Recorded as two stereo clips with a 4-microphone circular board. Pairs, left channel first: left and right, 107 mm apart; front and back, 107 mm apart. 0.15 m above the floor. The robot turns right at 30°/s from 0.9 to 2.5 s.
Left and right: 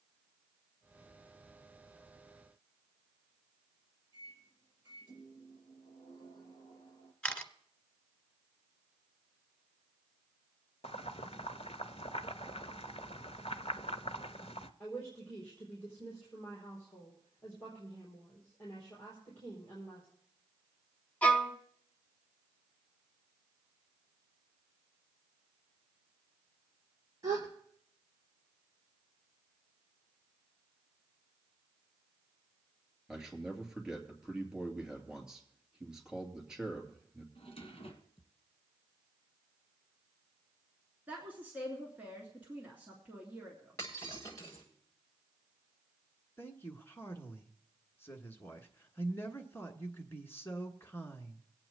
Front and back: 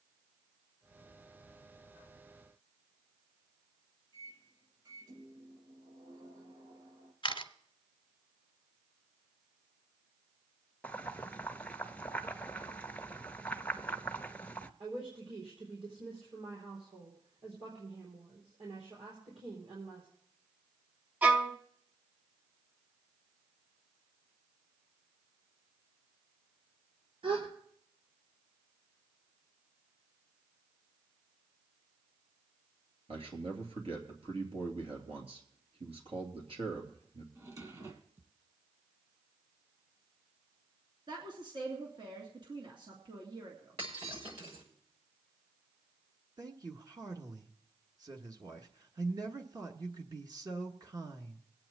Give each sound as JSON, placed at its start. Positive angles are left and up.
{"t": 4.1, "sound": "a microwave", "azimuth_deg": 135, "distance_m": 7.5}
{"t": 7.2, "sound": "a camera shutter", "azimuth_deg": 10, "distance_m": 0.9}
{"t": 10.8, "sound": "boiling", "azimuth_deg": 75, "distance_m": 0.6}
{"t": 14.8, "sound": "a woman speaking", "azimuth_deg": 155, "distance_m": 4.0}
{"t": 21.2, "sound": "a violin", "azimuth_deg": 135, "distance_m": 0.8}
{"t": 27.2, "sound": "a gasp", "azimuth_deg": -150, "distance_m": 2.5}
{"t": 33.1, "sound": "a man speaking", "azimuth_deg": -170, "distance_m": 2.5}
{"t": 37.4, "sound": "a drawer", "azimuth_deg": 120, "distance_m": 2.0}
{"t": 41.1, "sound": "a woman speaking", "azimuth_deg": -160, "distance_m": 2.0}
{"t": 43.8, "sound": "breaking glass", "azimuth_deg": 150, "distance_m": 7.5}
{"t": 46.4, "sound": "a man speaking", "azimuth_deg": 150, "distance_m": 1.4}